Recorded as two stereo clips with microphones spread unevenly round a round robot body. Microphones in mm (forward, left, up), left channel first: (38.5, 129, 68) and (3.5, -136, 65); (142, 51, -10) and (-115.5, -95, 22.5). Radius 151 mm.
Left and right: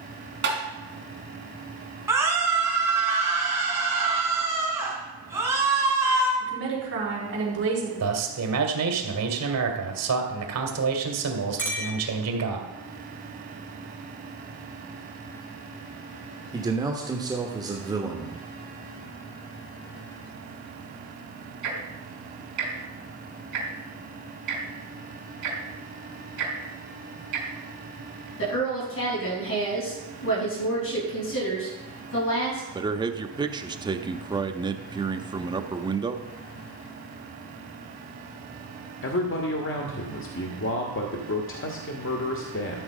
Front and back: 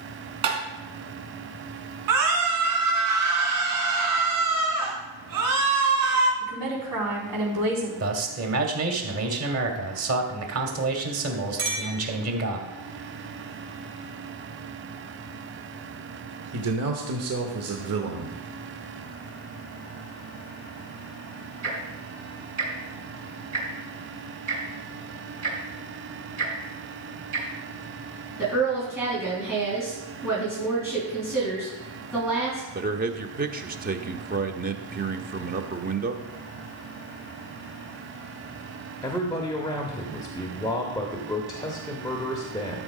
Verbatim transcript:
Commit a crime and emblazoned. Thus, the imagination of ancient America sought in the constellation symbols of the unchanging God. He denounced himself as a villain. The Earl of Cadogan has what his lordship considers the last... Better have your pictures taken, cried Ned, peering from an upper window. Everybody around him was being robbed by the grotesque and murderous band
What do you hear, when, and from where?
0.4 s tapping: 150° right, 3 m
2.1 s a scream: straight behind, 3.5 m
6.4 s a woman speaking: 145° right, 4.5 m
8.0 s a man speaking: 110° right, 2.0 m
11.6 s a clink: 165° left, 5 m
16.5 s a man speaking: 165° right, 1.2 m
21.6 s ticking: 105° right, 3 m
28.4 s a woman speaking: 125° left, 4 m
32.8 s a man speaking: 135° right, 0.8 m
39.0 s a man speaking: 100° left, 1.1 m